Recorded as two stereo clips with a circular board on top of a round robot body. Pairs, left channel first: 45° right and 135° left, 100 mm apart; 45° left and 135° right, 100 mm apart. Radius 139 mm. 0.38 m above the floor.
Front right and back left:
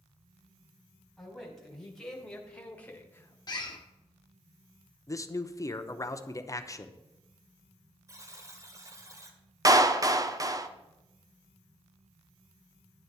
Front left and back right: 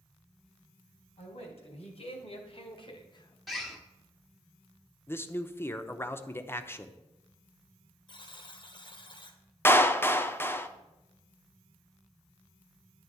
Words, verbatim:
I went, and he gave me a pancake. This new fear aroused me to action.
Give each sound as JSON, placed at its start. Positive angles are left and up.
{"t": 1.2, "sound": "a man speaking", "azimuth_deg": 45, "distance_m": 3.5}
{"t": 3.5, "sound": "a bird", "azimuth_deg": -45, "distance_m": 1.7}
{"t": 5.1, "sound": "a man speaking", "azimuth_deg": -10, "distance_m": 0.9}
{"t": 8.1, "sound": "a buzzer", "azimuth_deg": 80, "distance_m": 1.4}
{"t": 9.7, "sound": "a clap", "azimuth_deg": 100, "distance_m": 0.9}